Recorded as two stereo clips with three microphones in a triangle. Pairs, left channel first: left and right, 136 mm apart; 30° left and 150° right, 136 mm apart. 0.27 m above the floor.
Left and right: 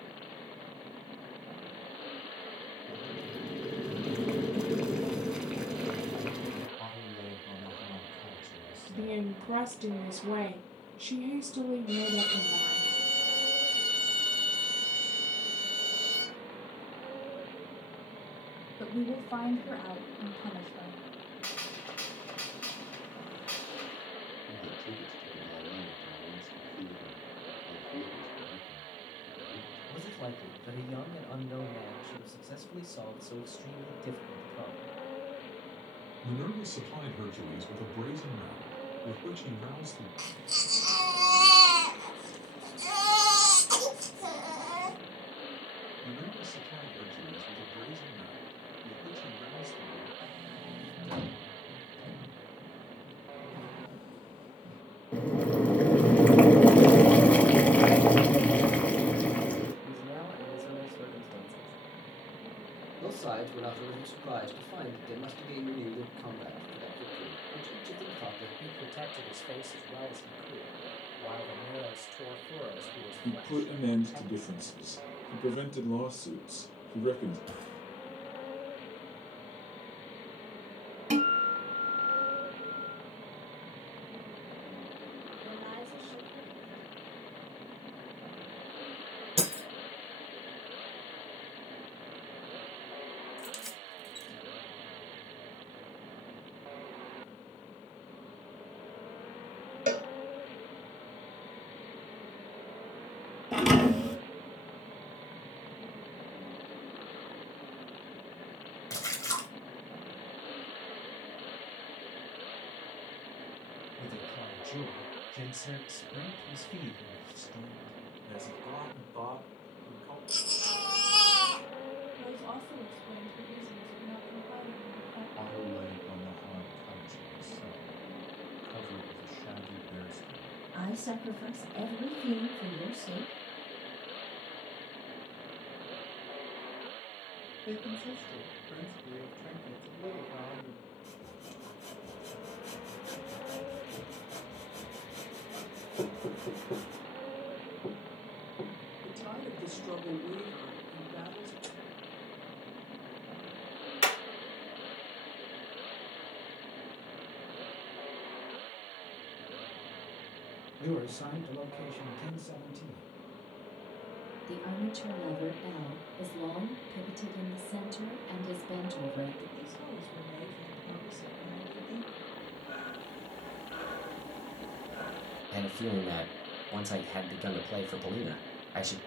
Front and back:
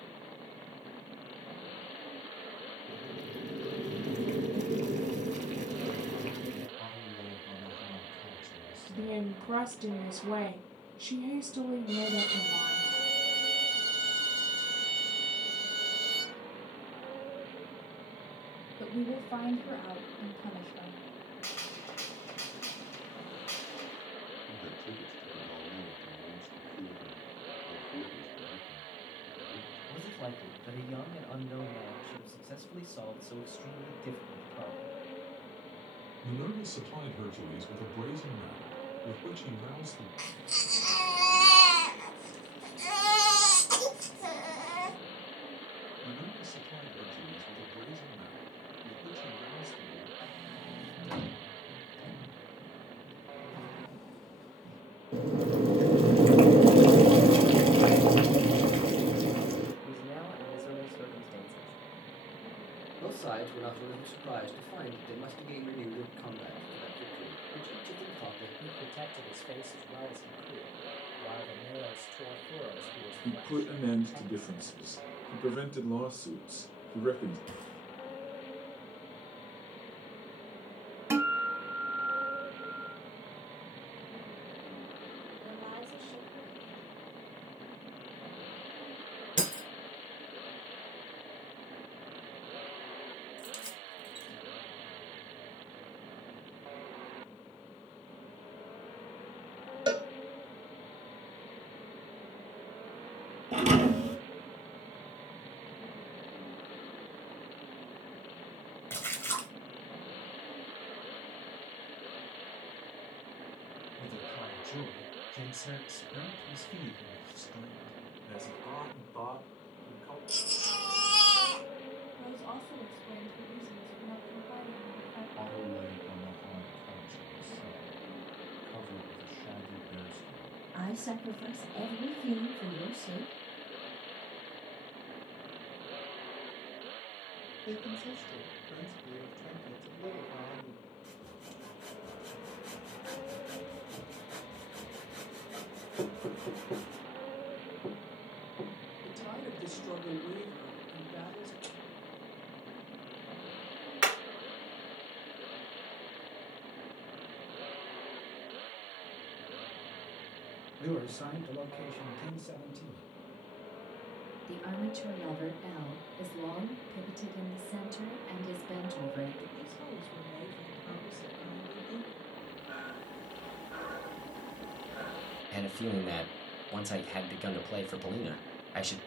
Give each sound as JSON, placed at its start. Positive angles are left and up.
{"t": 2.9, "sound": "boiling", "azimuth_deg": -175, "distance_m": 0.6}
{"t": 6.8, "sound": "a man speaking", "azimuth_deg": 90, "distance_m": 3.5}
{"t": 8.9, "sound": "a woman speaking", "azimuth_deg": -100, "distance_m": 2.0}
{"t": 11.9, "sound": "a violin", "azimuth_deg": 80, "distance_m": 2.5}
{"t": 18.8, "sound": "a woman speaking", "azimuth_deg": 45, "distance_m": 1.2}
{"t": 21.4, "sound": "a gunshot", "azimuth_deg": 40, "distance_m": 1.5}
{"t": 24.5, "sound": "a man speaking", "azimuth_deg": 100, "distance_m": 2.5}
{"t": 29.9, "sound": "a man speaking", "azimuth_deg": 100, "distance_m": 1.4}
{"t": 36.2, "sound": "a man speaking", "azimuth_deg": -115, "distance_m": 3.0}
{"t": 40.2, "sound": "a baby crying", "azimuth_deg": -35, "distance_m": 2.0}
{"t": 46.0, "sound": "a man speaking", "azimuth_deg": -120, "distance_m": 1.8}
{"t": 50.2, "sound": "a sliding door", "azimuth_deg": -60, "distance_m": 1.4}
{"t": 55.1, "sound": "boiling", "azimuth_deg": 170, "distance_m": 0.8}
{"t": 59.8, "sound": "a man speaking", "azimuth_deg": -50, "distance_m": 1.2}
{"t": 63.0, "sound": "a man speaking", "azimuth_deg": -45, "distance_m": 2.0}
{"t": 68.6, "sound": "a man speaking", "azimuth_deg": 180, "distance_m": 1.3}
{"t": 73.2, "sound": "a man speaking", "azimuth_deg": 105, "distance_m": 2.5}
{"t": 77.5, "sound": "a gunshot", "azimuth_deg": -135, "distance_m": 1.3}
{"t": 81.1, "sound": "a guitar", "azimuth_deg": -80, "distance_m": 0.8}
{"t": 85.4, "sound": "a woman speaking", "azimuth_deg": -105, "distance_m": 3.0}
{"t": 89.4, "sound": "breaking glass", "azimuth_deg": -130, "distance_m": 1.8}
{"t": 93.4, "sound": "keys jangling", "azimuth_deg": 0, "distance_m": 1.0}
{"t": 99.9, "sound": "a cowbell", "azimuth_deg": -95, "distance_m": 0.7}
{"t": 103.5, "sound": "a thud", "azimuth_deg": 180, "distance_m": 1.1}
{"t": 108.9, "sound": "a splash", "azimuth_deg": 75, "distance_m": 1.2}
{"t": 114.0, "sound": "a man speaking", "azimuth_deg": 95, "distance_m": 3.5}
{"t": 118.2, "sound": "a man speaking", "azimuth_deg": -50, "distance_m": 2.5}
{"t": 120.3, "sound": "a baby crying", "azimuth_deg": 55, "distance_m": 1.1}
{"t": 122.2, "sound": "a woman speaking", "azimuth_deg": -45, "distance_m": 2.5}
{"t": 125.4, "sound": "a man speaking", "azimuth_deg": 140, "distance_m": 1.6}
{"t": 130.7, "sound": "a woman speaking", "azimuth_deg": -70, "distance_m": 2.0}
{"t": 137.7, "sound": "a woman speaking", "azimuth_deg": 30, "distance_m": 1.0}
{"t": 141.0, "sound": "sawing", "azimuth_deg": 125, "distance_m": 2.5}
{"t": 146.0, "sound": "knocking", "azimuth_deg": 100, "distance_m": 1.4}
{"t": 149.0, "sound": "a woman speaking", "azimuth_deg": -60, "distance_m": 2.5}
{"t": 151.6, "sound": "tearing paper", "azimuth_deg": -125, "distance_m": 1.2}
{"t": 154.0, "sound": "hammering", "azimuth_deg": 130, "distance_m": 3.0}
{"t": 160.8, "sound": "a man speaking", "azimuth_deg": 120, "distance_m": 3.5}
{"t": 164.5, "sound": "a woman speaking", "azimuth_deg": 130, "distance_m": 3.5}
{"t": 169.5, "sound": "a woman speaking", "azimuth_deg": 110, "distance_m": 3.5}
{"t": 172.3, "sound": "breathing", "azimuth_deg": 130, "distance_m": 3.0}
{"t": 175.5, "sound": "a man speaking", "azimuth_deg": -60, "distance_m": 1.1}